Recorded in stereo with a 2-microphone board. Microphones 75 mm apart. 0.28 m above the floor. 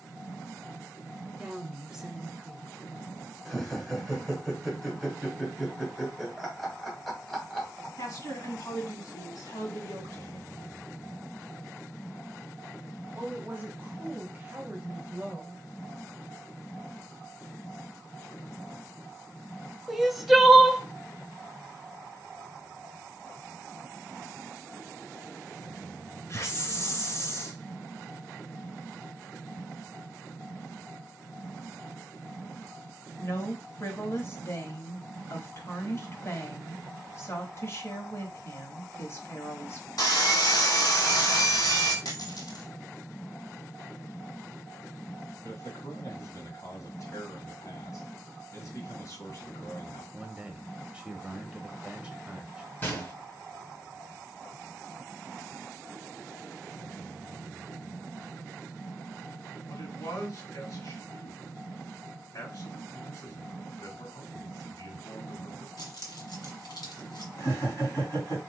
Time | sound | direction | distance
1.4 | a woman speaking | 10° right (ahead or behind) | 0.9 m
3.5 | laughter | centre (ahead or behind) | 1.9 m
8.0 | a woman speaking | 60° left (ahead or behind) | 1.9 m
13.1 | a woman speaking | 25° right (ahead or behind) | 1.1 m
19.9 | crying | centre (ahead or behind) | 0.6 m
26.3 | a hiss | 40° left (ahead or behind) | 1.0 m
33.2 | a woman speaking | 40° left (ahead or behind) | 1.1 m
40.0 | sawing | 65° left (ahead or behind) | 1.8 m
42.0 | a dropped coin | 70° left (ahead or behind) | 1.8 m
45.4 | a man speaking | 50° left (ahead or behind) | 1.9 m
50.1 | a man speaking | 15° right (ahead or behind) | 0.9 m
52.8 | a gunshot | 25° left (ahead or behind) | 2.0 m
59.7 | a man speaking | 50° left (ahead or behind) | 2 m
65.8 | keys jangling | 65° left (ahead or behind) | 1.3 m
67.4 | laughter | 40° left (ahead or behind) | 2.5 m